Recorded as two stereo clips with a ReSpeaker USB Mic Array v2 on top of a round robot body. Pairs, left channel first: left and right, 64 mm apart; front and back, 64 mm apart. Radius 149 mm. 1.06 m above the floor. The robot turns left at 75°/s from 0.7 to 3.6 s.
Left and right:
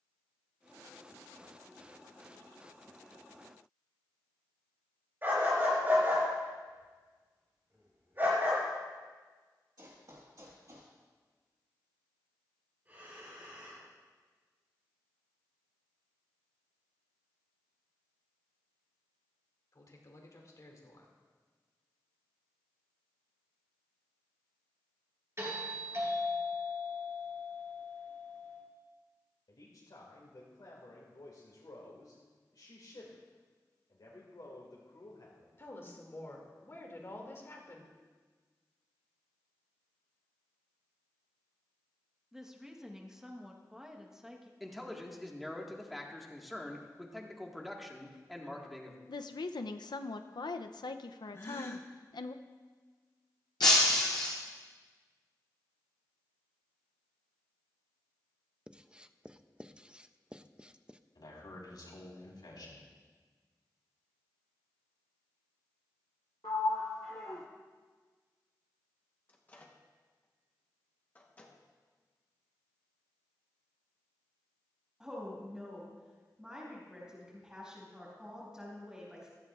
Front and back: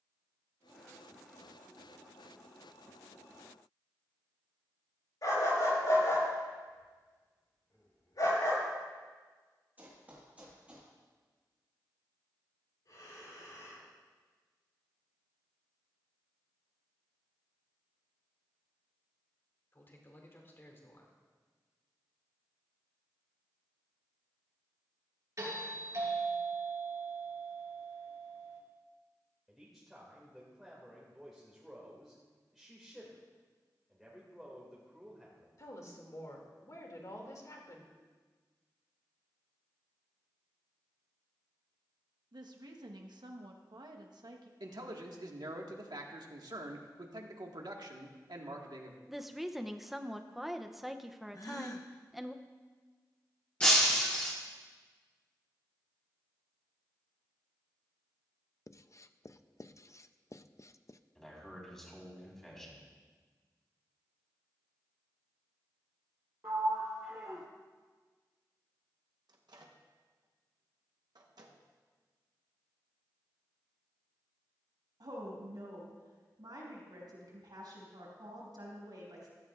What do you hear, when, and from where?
5.2 s a dog barking: 30° right, 6 m
9.8 s running footsteps: 115° right, 3.5 m; by 10.9 s 105° right, 4 m
12.8 s breathing: 25° right, 5.5 m
19.7 s a man speaking: 55° left, 2.5 m
25.4 s a doorbell: 140° right, 5 m
29.5 s a man speaking: 95° left, 2.5 m
35.6 s a woman speaking: 40° left, 2.5 m
42.3 s a woman speaking: 170° right, 1.1 m
44.6 s a man speaking: straight behind, 1.7 m
49.1 s a woman speaking: 95° left, 0.6 m
51.3 s a gasp: 35° left, 0.9 m
53.6 s breaking glass: 70° left, 0.8 m
58.7 s writing: 20° right, 0.6 m
61.1 s a man speaking: 85° left, 4 m
66.4 s a sliding door: 125° left, 0.8 m
69.3 s a microwave: 155° left, 1.1 m
75.0 s a woman speaking: 170° right, 6 m